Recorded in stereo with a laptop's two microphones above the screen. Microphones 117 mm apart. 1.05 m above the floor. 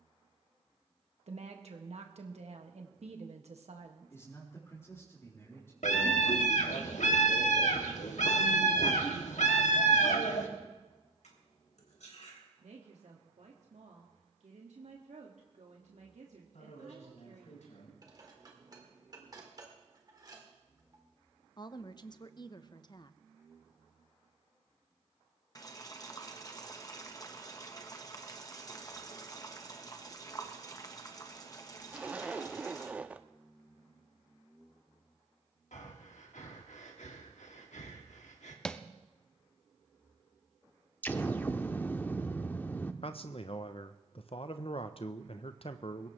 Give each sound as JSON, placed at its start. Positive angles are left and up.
{"t": 1.3, "sound": "a woman speaking", "side_deg": -65, "distance_m": 1.6}
{"t": 4.1, "sound": "a man speaking", "side_deg": 20, "distance_m": 4.0}
{"t": 5.8, "sound": "a scream", "side_deg": 80, "distance_m": 2.0}
{"t": 11.2, "sound": "cutlery clinking", "side_deg": 70, "distance_m": 3.0}
{"t": 12.6, "sound": "a woman speaking", "side_deg": -75, "distance_m": 1.8}
{"t": 16.5, "sound": "a man speaking", "side_deg": 85, "distance_m": 8.0}
{"t": 18.0, "sound": "dishes clattering", "side_deg": -35, "distance_m": 1.8}
{"t": 21.6, "sound": "a woman speaking", "side_deg": 35, "distance_m": 0.8}
{"t": 25.6, "sound": "boiling", "side_deg": 30, "distance_m": 1.1}
{"t": 31.9, "sound": "a zipper", "side_deg": -10, "distance_m": 0.5}
{"t": 35.7, "sound": "breathing", "side_deg": 85, "distance_m": 1.7}
{"t": 38.6, "sound": "tapping", "side_deg": 10, "distance_m": 0.6}
{"t": 41.0, "sound": "an explosion", "side_deg": 15, "distance_m": 0.8}
{"t": 43.0, "sound": "a man speaking", "side_deg": 50, "distance_m": 0.5}